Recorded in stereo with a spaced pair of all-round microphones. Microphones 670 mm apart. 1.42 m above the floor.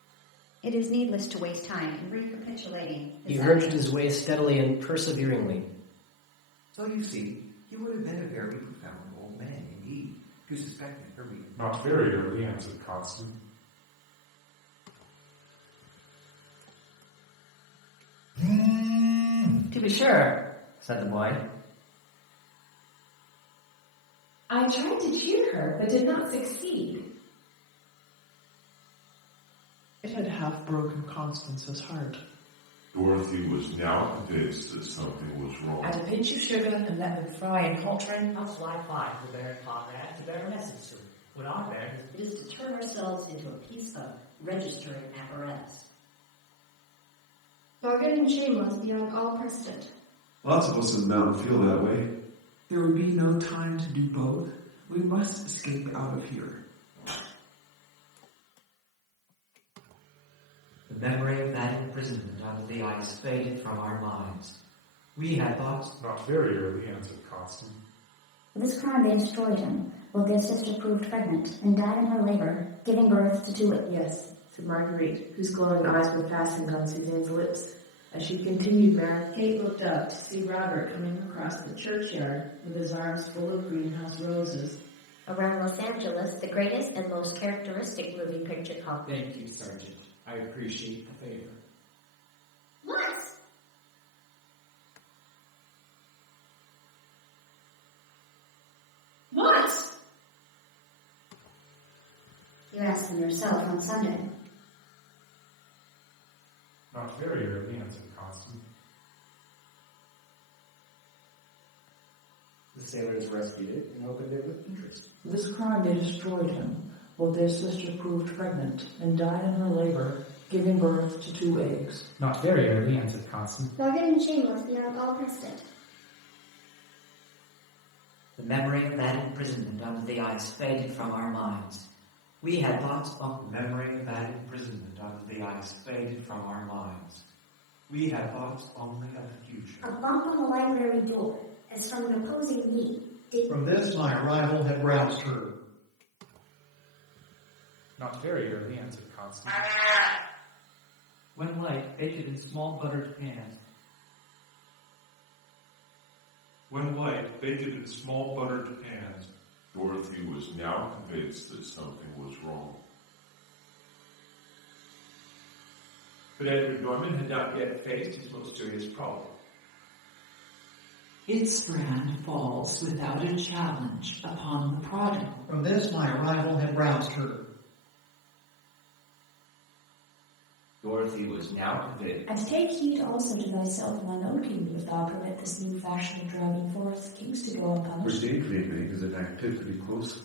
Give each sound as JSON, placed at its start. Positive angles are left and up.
{"t": 0.6, "sound": "a woman speaking", "side_deg": 60, "distance_m": 0.5}
{"t": 3.3, "sound": "a man speaking", "side_deg": 65, "distance_m": 0.6}
{"t": 6.7, "sound": "a man speaking", "side_deg": -45, "distance_m": 0.7}
{"t": 11.6, "sound": "a man speaking", "side_deg": -40, "distance_m": 1.0}
{"t": 18.4, "sound": "a phone buzzing", "side_deg": 50, "distance_m": 1.5}
{"t": 19.7, "sound": "a man speaking", "side_deg": 50, "distance_m": 0.6}
{"t": 24.5, "sound": "a woman speaking", "side_deg": 65, "distance_m": 1.2}
{"t": 30.0, "sound": "a woman speaking", "side_deg": 0, "distance_m": 0.7}
{"t": 32.9, "sound": "a man speaking", "side_deg": -45, "distance_m": 0.8}
{"t": 35.8, "sound": "a woman speaking", "side_deg": -55, "distance_m": 0.9}
{"t": 38.3, "sound": "a man speaking", "side_deg": 55, "distance_m": 0.7}
{"t": 42.1, "sound": "a man speaking", "side_deg": 30, "distance_m": 1.6}
{"t": 47.8, "sound": "a woman speaking", "side_deg": -25, "distance_m": 1.1}
{"t": 50.4, "sound": "a man speaking", "side_deg": 40, "distance_m": 1.5}
{"t": 52.7, "sound": "a woman speaking", "side_deg": -30, "distance_m": 0.6}
{"t": 57.0, "sound": "a whoosh", "side_deg": 65, "distance_m": 1.5}
{"t": 60.9, "sound": "a man speaking", "side_deg": -20, "distance_m": 0.9}
{"t": 66.0, "sound": "a man speaking", "side_deg": -60, "distance_m": 0.7}
{"t": 68.5, "sound": "a woman speaking", "side_deg": 5, "distance_m": 1.1}
{"t": 73.9, "sound": "a woman speaking", "side_deg": 25, "distance_m": 1.7}
{"t": 79.3, "sound": "a woman speaking", "side_deg": 10, "distance_m": 1.6}
{"t": 85.3, "sound": "a woman speaking", "side_deg": 65, "distance_m": 0.8}
{"t": 89.1, "sound": "a woman speaking", "side_deg": -15, "distance_m": 0.7}
{"t": 92.8, "sound": "a woman speaking", "side_deg": 80, "distance_m": 1.2}
{"t": 99.3, "sound": "a woman speaking", "side_deg": -45, "distance_m": 0.9}
{"t": 102.7, "sound": "a woman speaking", "side_deg": 75, "distance_m": 1.3}
{"t": 106.9, "sound": "a man speaking", "side_deg": 45, "distance_m": 1.4}
{"t": 112.7, "sound": "a man speaking", "side_deg": 50, "distance_m": 1.3}
{"t": 115.2, "sound": "a woman speaking", "side_deg": -25, "distance_m": 1.5}
{"t": 122.2, "sound": "a man speaking", "side_deg": 10, "distance_m": 0.7}
{"t": 123.8, "sound": "a woman speaking", "side_deg": -15, "distance_m": 0.6}
{"t": 128.4, "sound": "a man speaking", "side_deg": 80, "distance_m": 0.9}
{"t": 133.4, "sound": "a man speaking", "side_deg": 40, "distance_m": 1.9}
{"t": 139.8, "sound": "a woman speaking", "side_deg": 45, "distance_m": 1.2}
{"t": 143.5, "sound": "a man speaking", "side_deg": 70, "distance_m": 0.9}
{"t": 148.0, "sound": "a man speaking", "side_deg": -55, "distance_m": 0.5}
{"t": 149.5, "sound": "a cat meowing", "side_deg": -5, "distance_m": 0.9}
{"t": 151.4, "sound": "a man speaking", "side_deg": 30, "distance_m": 1.0}
{"t": 156.7, "sound": "a man speaking", "side_deg": -30, "distance_m": 0.9}
{"t": 159.7, "sound": "a man speaking", "side_deg": 55, "distance_m": 0.9}
{"t": 166.4, "sound": "a man speaking", "side_deg": 45, "distance_m": 1.5}
{"t": 171.3, "sound": "a woman speaking", "side_deg": -10, "distance_m": 1.8}
{"t": 175.5, "sound": "a man speaking", "side_deg": 40, "distance_m": 1.0}
{"t": 180.8, "sound": "a man speaking", "side_deg": 10, "distance_m": 1.4}
{"t": 182.3, "sound": "a woman speaking", "side_deg": 35, "distance_m": 1.6}
{"t": 188.0, "sound": "a man speaking", "side_deg": -40, "distance_m": 0.9}